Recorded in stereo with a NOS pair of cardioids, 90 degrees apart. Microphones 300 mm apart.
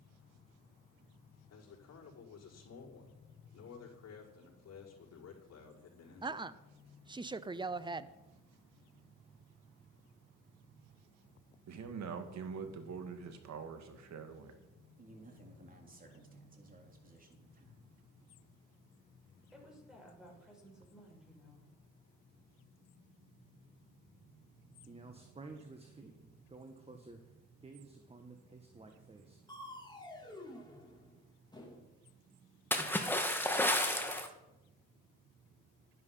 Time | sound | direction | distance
1.5 | a man speaking | 55° left | 5 m
6.2 | a woman speaking | 15° right | 0.8 m
11.7 | a man speaking | 65° right | 2 m
15.0 | a man speaking | 30° right | 3.5 m
19.5 | a woman speaking | straight ahead | 6 m
24.9 | a man speaking | 20° right | 1.5 m
29.5 | crushing | 15° left | 3 m
32.7 | a splash | 10° left | 1.6 m